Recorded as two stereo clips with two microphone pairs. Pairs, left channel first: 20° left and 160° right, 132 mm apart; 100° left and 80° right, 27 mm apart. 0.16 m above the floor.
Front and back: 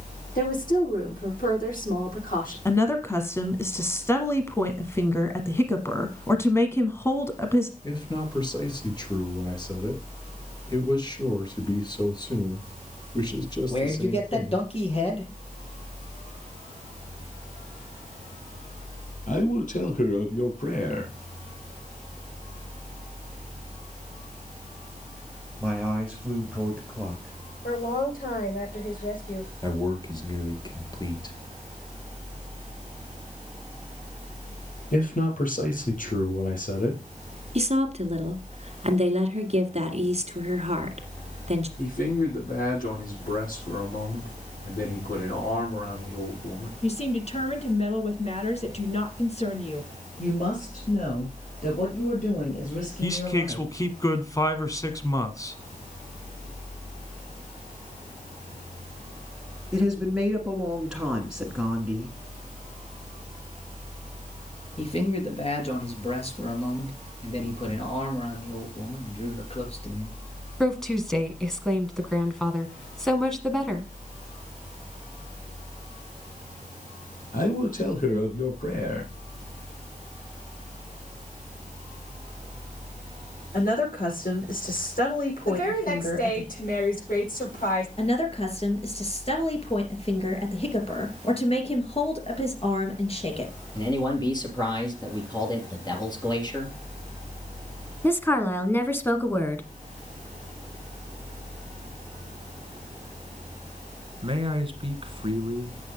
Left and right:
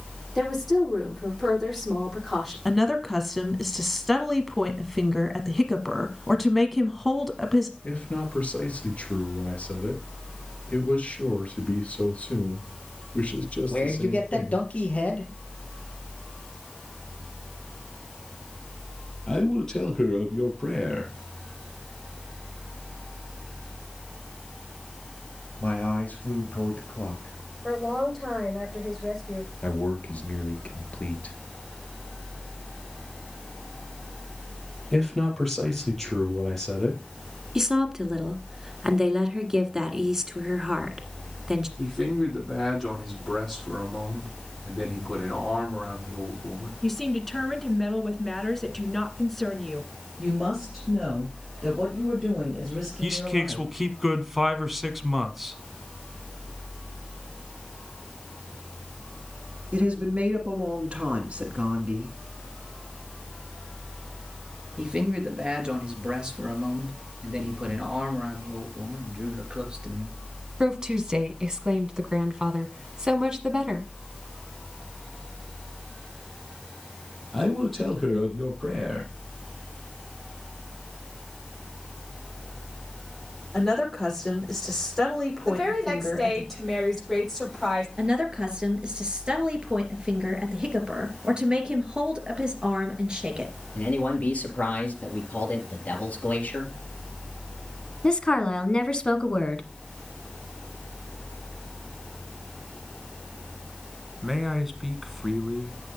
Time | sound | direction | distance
0.3 | a woman speaking | 15° left | 7.5 m
2.6 | a woman speaking | 15° left | 1.0 m
7.8 | a man speaking | 75° left | 3.5 m
13.7 | a man speaking | 65° left | 3.5 m
19.3 | a man speaking | 35° left | 4 m
25.6 | a man speaking | 100° left | 3 m
27.6 | a woman speaking | 15° left | 8 m
29.6 | a man speaking | 75° left | 2.5 m
34.9 | a man speaking | 25° left | 3.5 m
37.5 | a woman speaking | 145° right | 1.9 m
41.8 | a man speaking | 20° left | 7 m
46.8 | a woman speaking | 25° left | 2 m
50.2 | a woman speaking | 15° left | 3 m
53.0 | a man speaking | straight ahead | 1.2 m
59.7 | a woman speaking | 75° right | 1.6 m
64.8 | a man speaking | 20° right | 3.5 m
70.6 | a woman speaking | 60° right | 1.4 m
77.3 | a man speaking | 15° left | 5.5 m
83.5 | a woman speaking | 20° left | 7 m
85.5 | a woman speaking | 20° left | 7 m
88.0 | a woman speaking | 20° right | 3 m
93.8 | a man speaking | 75° left | 3.5 m
98.0 | a woman speaking | 80° left | 1.3 m
104.2 | a man speaking | 155° right | 1.2 m